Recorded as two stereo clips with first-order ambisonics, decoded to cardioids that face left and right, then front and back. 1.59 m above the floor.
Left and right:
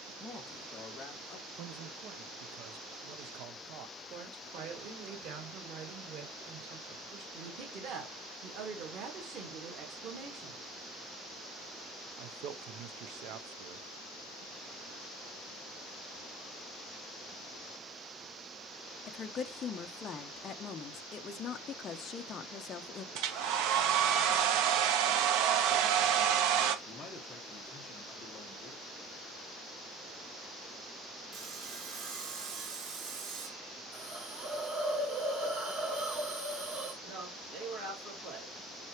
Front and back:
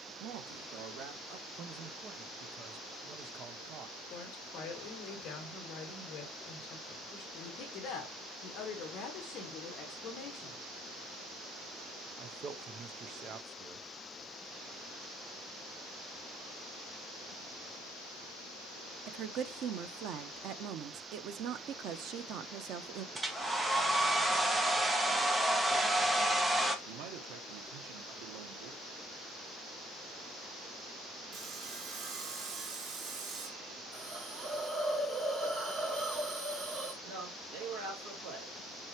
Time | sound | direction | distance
0.2 | a man speaking | 175° right | 1.4 m
1.6 | a man speaking | 125° right | 0.8 m
4.1 | a woman speaking | 50° right | 3 m
7.3 | a woman speaking | 45° right | 2 m
12.2 | a man speaking | 120° right | 0.7 m
19.1 | a woman speaking | 145° left | 0.7 m
23.1 | a hair dryer | 100° right | 1.0 m
26.9 | a man speaking | 160° left | 1.3 m
31.3 | sawing | 130° right | 1.7 m
33.9 | a hiss | 130° right | 4 m
37.0 | a man speaking | 145° right | 4.5 m